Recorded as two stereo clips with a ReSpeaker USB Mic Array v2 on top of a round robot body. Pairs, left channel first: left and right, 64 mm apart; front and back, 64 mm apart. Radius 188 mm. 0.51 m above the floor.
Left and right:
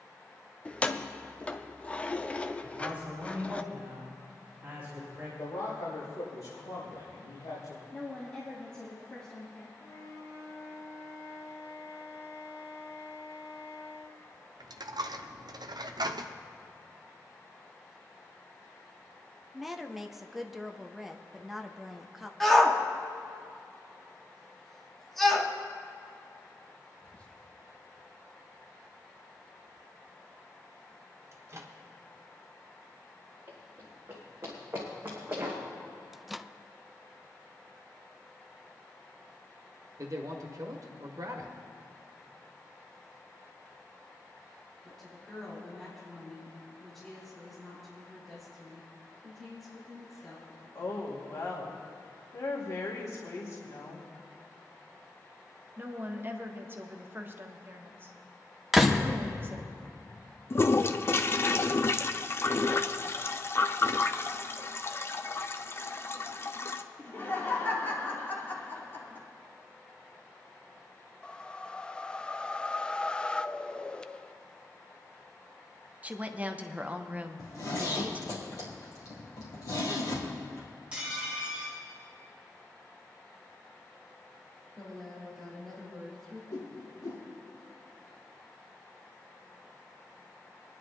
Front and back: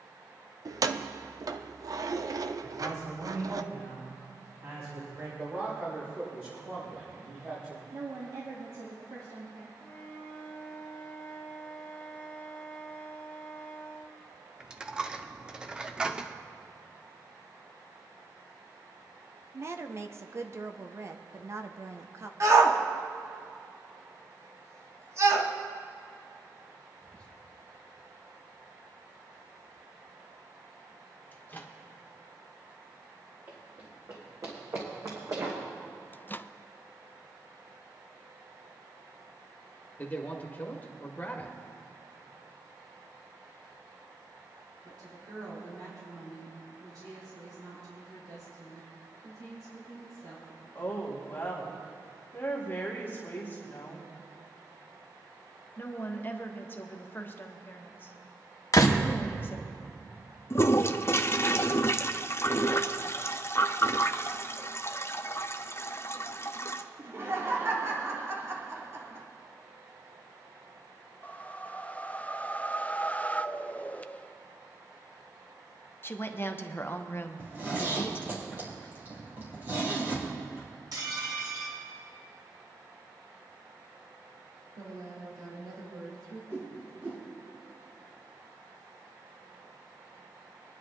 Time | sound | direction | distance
0.7 | keys jangling | 160° left | 0.7 m
2.6 | a man speaking | 145° right | 3 m
5.4 | a man speaking | 115° left | 5 m
7.9 | a woman speaking | 165° left | 2 m
9.8 | a flute | 65° left | 2.5 m
14.6 | a dropped coin | 100° right | 0.6 m
19.5 | a woman speaking | 175° right | 1.1 m
22.4 | a shout | 175° left | 1.9 m
27.0 | whispering | 50° left | 1.2 m
31.3 | a microwave | 55° right | 1.5 m
33.5 | running footsteps | 140° right | 3.5 m
36.1 | a microwave | 5° right | 0.5 m
40.0 | a man speaking | 60° right | 1.5 m
44.8 | a woman speaking | straight behind | 4.5 m
50.8 | a woman speaking | 60° left | 2 m
55.8 | a woman speaking | 45° right | 1.5 m
58.7 | a door slam | 5° right | 1.3 m
60.5 | a toilet flushing | 45° left | 0.7 m
67.0 | laughter | 140° left | 2.5 m
71.2 | a whoosh | 30° left | 0.6 m
76.0 | a woman speaking | 35° right | 1.1 m
77.4 | a zipper | 125° left | 3 m
80.9 | dishes clattering | 165° right | 4.5 m
84.8 | a woman speaking | 175° left | 3 m
86.5 | a whoosh | 125° left | 4.5 m